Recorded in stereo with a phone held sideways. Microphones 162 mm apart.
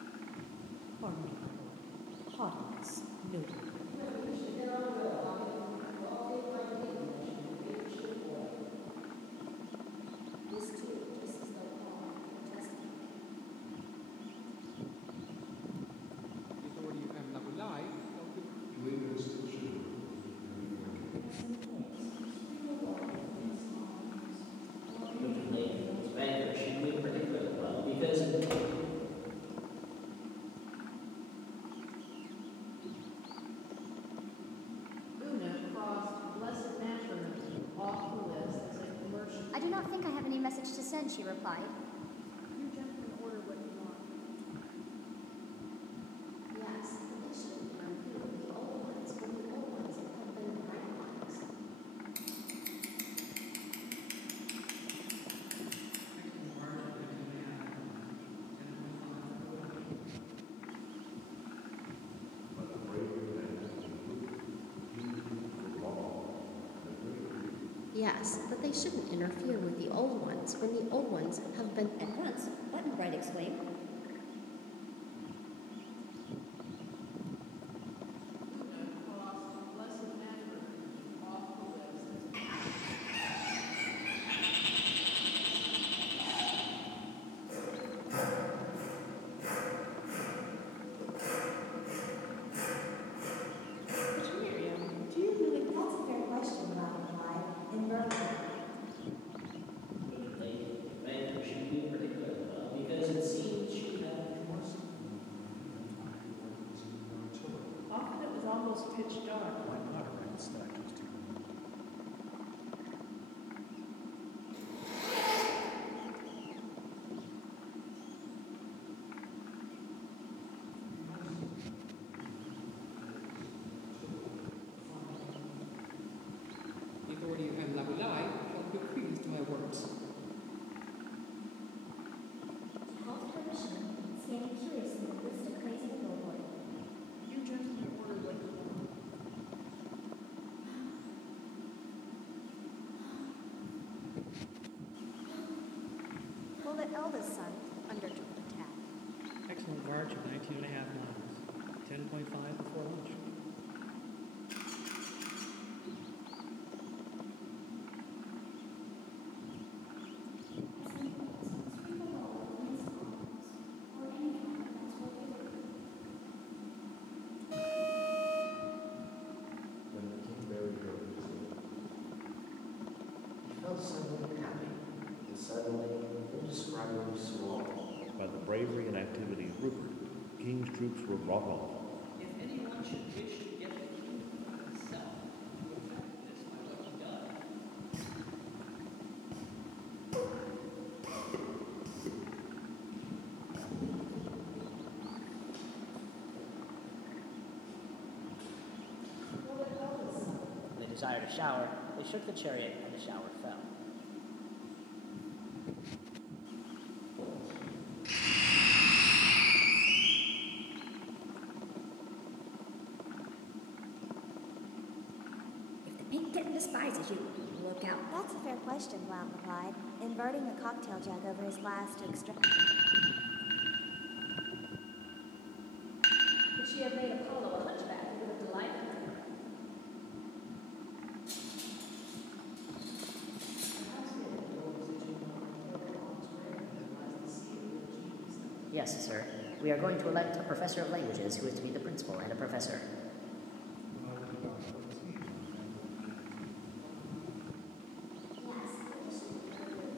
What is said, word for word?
Hardness noted. This too, just as though Paul protested. Ito di ang nakulay. Later still should. Spanish should be particularly well because to send, she replied. You gentlemen order what you want. Yes, they should have been the old ones, but the old ones have been the right ones. But the brave man Yes, but they shouldn't interfere with the old ones when the old ones have been at once, Button-Bright exclaimed. Pitch dark. Why not a red stack just to Authority and Labulai shall be pleased to my works. Paul's permission, scanning curiously the list of crazy billboard. You gentlemen order what you want. Well, the eldest son undertook the task. Excellent march of nineteen and a half miles. ten point five before lunch. Suddenly happy, and suddenly indescribably small. By the bravery and activity of Rupert, King's troops were brought off. If anyone should wish to get the truth for himself, he would effect this by what he does. When they desired a shower, they shook the chariot, and the shower fell. Pink despises you. Look out. That's a fair question, Blount replied, inverting a cocktail jug over his glass to extract. Could she have made Apollo a hunchback, it would have delighted her. Yes, sir. We are going to elect a professor of languages who is to be the principal and a professor.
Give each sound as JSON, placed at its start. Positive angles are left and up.
{"t": 1.0, "sound": "a woman speaking", "side_deg": -45, "distance_m": 0.7}
{"t": 3.8, "sound": "a man speaking", "side_deg": -70, "distance_m": 4.0}
{"t": 10.5, "sound": "a woman speaking", "side_deg": -85, "distance_m": 1.6}
{"t": 16.6, "sound": "a man speaking", "side_deg": 0, "distance_m": 0.6}
{"t": 18.7, "sound": "a man speaking", "side_deg": -80, "distance_m": 3.5}
{"t": 21.2, "sound": "a woman speaking", "side_deg": 50, "distance_m": 2.0}
{"t": 25.2, "sound": "a man speaking", "side_deg": 20, "distance_m": 3.5}
{"t": 28.4, "sound": "a door slam", "side_deg": -15, "distance_m": 1.0}
{"t": 35.2, "sound": "a woman speaking", "side_deg": -15, "distance_m": 1.2}
{"t": 39.5, "sound": "a woman speaking", "side_deg": -20, "distance_m": 0.6}
{"t": 42.5, "sound": "a woman speaking", "side_deg": -5, "distance_m": 0.7}
{"t": 46.5, "sound": "a woman speaking", "side_deg": 20, "distance_m": 2.5}
{"t": 52.1, "sound": "scissors", "side_deg": -60, "distance_m": 1.0}
{"t": 56.2, "sound": "a man speaking", "side_deg": -80, "distance_m": 2.5}
{"t": 62.6, "sound": "a man speaking", "side_deg": -15, "distance_m": 1.6}
{"t": 67.9, "sound": "a woman speaking", "side_deg": 70, "distance_m": 0.6}
{"t": 72.0, "sound": "a woman speaking", "side_deg": -45, "distance_m": 0.8}
{"t": 78.5, "sound": "a woman speaking", "side_deg": 25, "distance_m": 2.0}
{"t": 82.3, "sound": "a bird", "side_deg": 15, "distance_m": 1.0}
{"t": 87.5, "sound": "sawing", "side_deg": 65, "distance_m": 4.0}
{"t": 94.2, "sound": "a woman speaking", "side_deg": 45, "distance_m": 1.2}
{"t": 95.7, "sound": "a woman speaking", "side_deg": -60, "distance_m": 2.0}
{"t": 98.1, "sound": "chopping", "side_deg": 0, "distance_m": 4.0}
{"t": 100.1, "sound": "a man speaking", "side_deg": 70, "distance_m": 3.0}
{"t": 104.3, "sound": "a man speaking", "side_deg": 20, "distance_m": 2.5}
{"t": 107.9, "sound": "a woman speaking", "side_deg": -60, "distance_m": 1.3}
{"t": 109.6, "sound": "a man speaking", "side_deg": 75, "distance_m": 0.9}
{"t": 114.5, "sound": "a zipper", "side_deg": -35, "distance_m": 2.5}
{"t": 120.9, "sound": "a man speaking", "side_deg": -35, "distance_m": 2.5}
{"t": 127.1, "sound": "a man speaking", "side_deg": -50, "distance_m": 0.8}
{"t": 132.9, "sound": "a woman speaking", "side_deg": 10, "distance_m": 1.3}
{"t": 137.3, "sound": "a woman speaking", "side_deg": 60, "distance_m": 1.2}
{"t": 140.6, "sound": "a gasp", "side_deg": 55, "distance_m": 4.0}
{"t": 146.7, "sound": "a woman speaking", "side_deg": 5, "distance_m": 0.6}
{"t": 149.5, "sound": "a man speaking", "side_deg": -55, "distance_m": 0.6}
{"t": 154.5, "sound": "a camera shutter", "side_deg": 60, "distance_m": 1.2}
{"t": 160.8, "sound": "a woman speaking", "side_deg": -20, "distance_m": 4.0}
{"t": 167.5, "sound": "an alarm", "side_deg": -80, "distance_m": 2.5}
{"t": 169.9, "sound": "a man speaking", "side_deg": 25, "distance_m": 0.7}
{"t": 173.4, "sound": "a man speaking", "side_deg": -5, "distance_m": 2.5}
{"t": 178.2, "sound": "a man speaking", "side_deg": -60, "distance_m": 0.6}
{"t": 182.2, "sound": "a man speaking", "side_deg": -80, "distance_m": 1.7}
{"t": 187.9, "sound": "a pop", "side_deg": -50, "distance_m": 1.1}
{"t": 192.9, "sound": "footsteps", "side_deg": 20, "distance_m": 1.5}
{"t": 199.4, "sound": "a woman speaking", "side_deg": -30, "distance_m": 3.0}
{"t": 200.8, "sound": "a man speaking", "side_deg": -30, "distance_m": 0.6}
{"t": 207.2, "sound": "writing", "side_deg": 75, "distance_m": 3.5}
{"t": 215.9, "sound": "a woman speaking", "side_deg": -80, "distance_m": 0.6}
{"t": 218.1, "sound": "a woman speaking", "side_deg": 0, "distance_m": 0.5}
{"t": 222.4, "sound": "an alarm", "side_deg": 15, "distance_m": 0.7}
{"t": 226.6, "sound": "a woman speaking", "side_deg": 20, "distance_m": 1.7}
{"t": 231.3, "sound": "cutlery clinking", "side_deg": 80, "distance_m": 4.0}
{"t": 233.8, "sound": "a woman speaking", "side_deg": 25, "distance_m": 4.0}
{"t": 238.7, "sound": "a man speaking", "side_deg": -20, "distance_m": 0.8}
{"t": 243.9, "sound": "a man speaking", "side_deg": -45, "distance_m": 1.4}
{"t": 248.4, "sound": "a woman speaking", "side_deg": 30, "distance_m": 4.5}